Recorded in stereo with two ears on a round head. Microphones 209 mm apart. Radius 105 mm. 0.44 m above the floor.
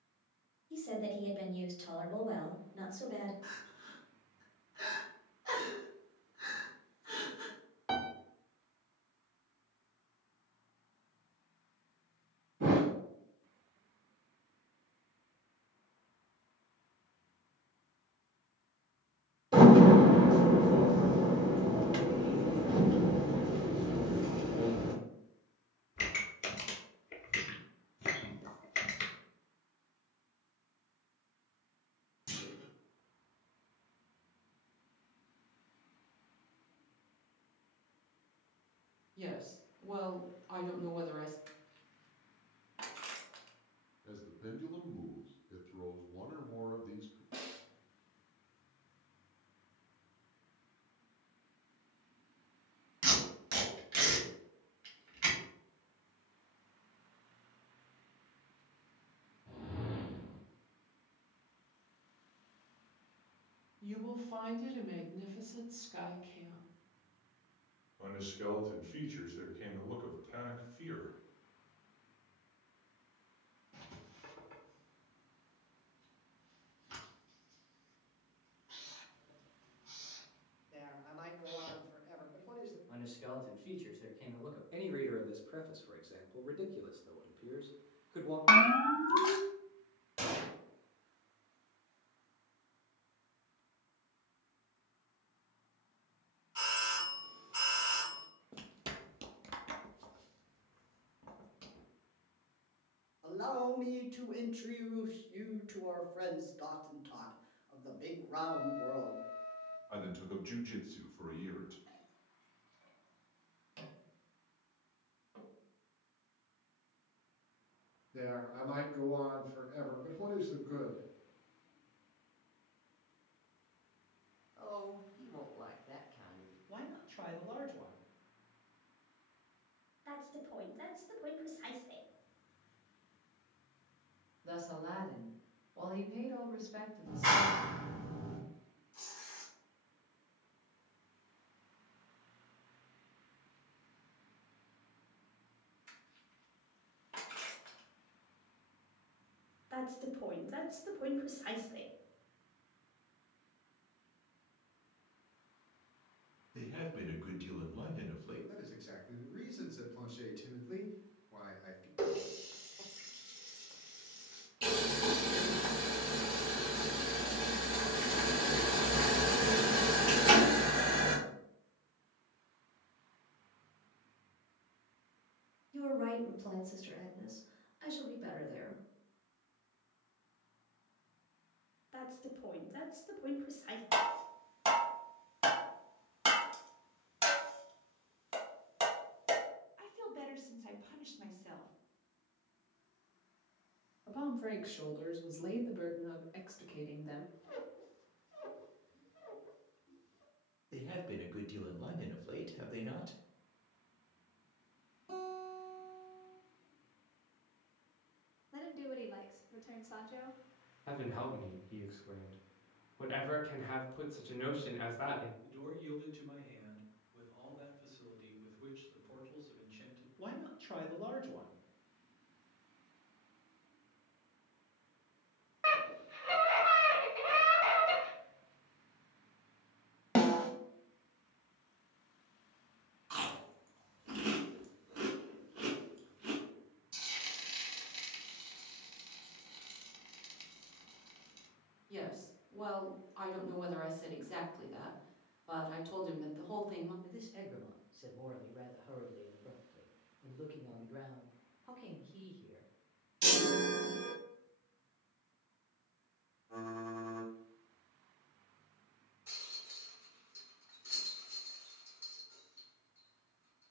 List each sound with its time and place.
0.7 s a woman speaking: 20° right (ahead or behind), 1.4 m; by 3.3 s 35° right (ahead or behind), 1.9 m
3.4 s crying: 20° right (ahead or behind), 1.4 m
7.9 s a piano: centre (ahead or behind), 0.5 m
12.6 s a thud: 50° right (ahead or behind), 1.2 m
19.5 s a door slam: 20° right (ahead or behind), 0.6 m
26.0 s a pop: 30° left (ahead or behind), 0.9 m
32.3 s a clunk: 15° right (ahead or behind), 1.4 m
39.2 s a woman speaking: 20° right (ahead or behind), 1.0 m
41.5 s crushing: 70° right (ahead or behind), 0.9 m
44.0 s a man speaking: 35° left (ahead or behind), 0.8 m
47.3 s a snare drum: 50° right (ahead or behind), 1.1 m
53.0 s tape being pulled: 75° right (ahead or behind), 1.2 m
59.5 s a whoosh: centre (ahead or behind), 0.7 m
63.8 s a woman speaking: 25° right (ahead or behind), 1.0 m
68.0 s a man speaking: 45° right (ahead or behind), 1.4 m
73.7 s writing: 70° right (ahead or behind), 1.7 m
80.7 s a man speaking: centre (ahead or behind), 1.0 m
82.9 s a man speaking: centre (ahead or behind), 1.4 m
84.7 s a man speaking: 20° right (ahead or behind), 0.7 m
88.5 s a bell: 20° left (ahead or behind), 0.6 m
90.2 s a gunshot: 30° right (ahead or behind), 0.7 m
96.5 s a doorbell: 20° right (ahead or behind), 1.4 m
98.5 s footsteps: 5° right (ahead or behind), 0.6 m; by 101.9 s 55° right (ahead or behind), 1.6 m
103.2 s a man speaking: 45° right (ahead or behind), 1.1 m
108.4 s a trumpet: 40° left (ahead or behind), 0.5 m
109.9 s a man speaking: 10° right (ahead or behind), 1.7 m
111.9 s a clink: 70° right (ahead or behind), 1.0 m
118.1 s a man speaking: 50° right (ahead or behind), 1.9 m
124.6 s a woman speaking: 15° left (ahead or behind), 0.8 m
126.7 s a man speaking: 40° right (ahead or behind), 1.5 m
130.1 s a woman speaking: 50° right (ahead or behind), 1.4 m
134.4 s a woman speaking: 50° right (ahead or behind), 1.8 m
137.1 s a clap: 60° right (ahead or behind), 1.4 m
138.9 s tearing paper: 5° left (ahead or behind), 1.1 m
145.9 s crushing: 35° right (ahead or behind), 1.2 m
149.7 s a woman speaking: 45° right (ahead or behind), 1.3 m
156.5 s a man speaking: 25° right (ahead or behind), 1.3 m
158.5 s a man speaking: centre (ahead or behind), 1.4 m
162.0 s a running tap: 5° right (ahead or behind), 0.9 m
164.6 s boiling: 25° right (ahead or behind), 1.0 m
175.7 s a woman speaking: 45° right (ahead or behind), 1.3 m
181.9 s a woman speaking: 35° left (ahead or behind), 0.8 m
183.9 s tapping: 25° right (ahead or behind), 1.0 m
189.8 s a woman speaking: 35° right (ahead or behind), 0.9 m
194.1 s a woman speaking: 5° left (ahead or behind), 0.9 m
197.3 s a squeak: 70° left (ahead or behind), 0.7 m
200.7 s a man speaking: 15° right (ahead or behind), 0.8 m
205.1 s a guitar: 25° right (ahead or behind), 1.2 m
208.5 s a woman speaking: 15° left (ahead or behind), 0.7 m
210.9 s a man speaking: 25° left (ahead or behind), 0.9 m
215.4 s a man speaking: 45° right (ahead or behind), 1.8 m
220.2 s a man speaking: 20° right (ahead or behind), 0.8 m
225.6 s a scream: 15° right (ahead or behind), 0.9 m
230.2 s a snare drum: 5° left (ahead or behind), 0.5 m
233.1 s chewing: 65° right (ahead or behind), 0.9 m
236.9 s frying: 20° right (ahead or behind), 0.7 m
241.9 s a woman speaking: 5° right (ahead or behind), 1.3 m
247.0 s a man speaking: 5° right (ahead or behind), 0.7 m
253.2 s a chime: 50° right (ahead or behind), 1.1 m
256.5 s typing on a keyboard: 45° right (ahead or behind), 1.6 m
259.3 s a rattle: 10° right (ahead or behind), 0.9 m